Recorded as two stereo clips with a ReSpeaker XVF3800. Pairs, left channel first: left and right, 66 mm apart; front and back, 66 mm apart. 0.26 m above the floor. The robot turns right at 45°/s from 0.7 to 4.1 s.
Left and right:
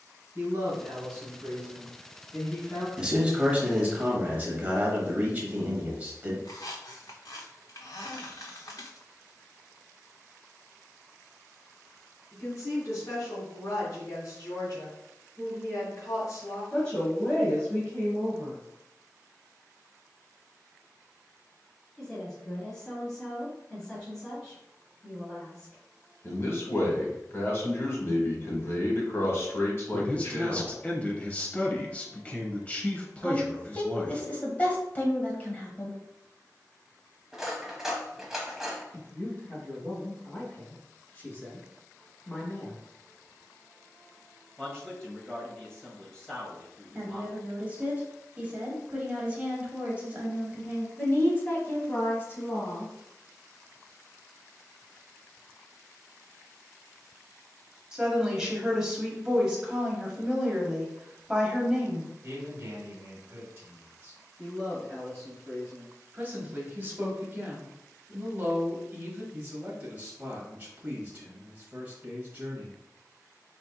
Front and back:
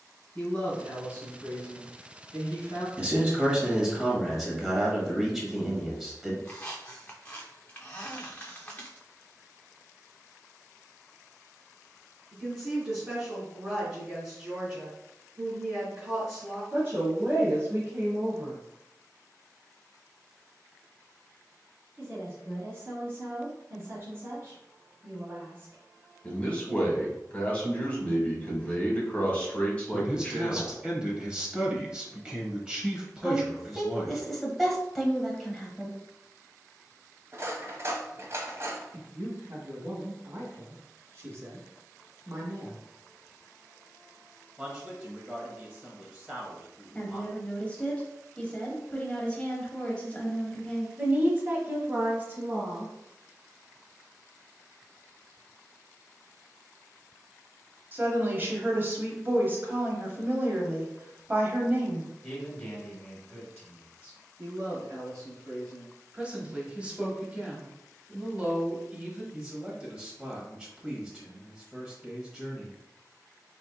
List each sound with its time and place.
0.3 s a man speaking: 60° right, 1.7 m; by 2.9 s 35° left, 1.7 m
3.0 s a man speaking: 150° right, 1.1 m; by 6.3 s 95° right, 1.1 m
6.5 s a squeak: 65° left, 1.1 m
12.3 s a woman speaking: 120° left, 2 m
16.7 s a woman speaking: 150° left, 1.2 m
22.0 s a woman speaking: 165° left, 1.5 m
26.2 s a man speaking: 60° left, 1.5 m
29.9 s a man speaking: 120° left, 1.0 m
33.2 s a woman speaking: 90° left, 1.1 m
37.3 s cutlery clinking: 170° right, 0.8 m
38.9 s a man speaking: 145° left, 2.0 m
44.6 s a man speaking: 140° left, 1.4 m
47.0 s a woman speaking: 50° right, 1.2 m
51.0 s a woman speaking: 130° left, 1.4 m
57.9 s a woman speaking: 160° right, 1.3 m
62.2 s a man speaking: 60° right, 1.4 m
64.4 s a man speaking: 170° left, 1.5 m
66.1 s a woman speaking: 120° right, 1.4 m
69.3 s a man speaking: 110° right, 1.0 m